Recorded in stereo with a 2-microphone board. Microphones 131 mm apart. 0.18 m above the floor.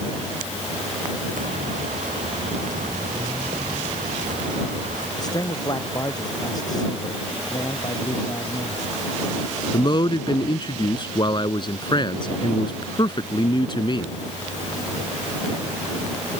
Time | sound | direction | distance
1.4 | footsteps | 85° right | ?
5.2 | a man speaking | 30° left (ahead or behind) | ?
9.7 | a man speaking | 35° left (ahead or behind) | ?